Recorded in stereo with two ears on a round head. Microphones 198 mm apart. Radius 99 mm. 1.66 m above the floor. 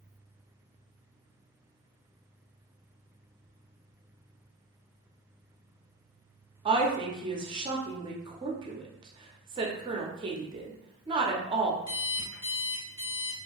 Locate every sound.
6.7 s a woman speaking: 20° right (ahead or behind), 0.6 m
11.9 s an alarm clock: 45° left (ahead or behind), 1.9 m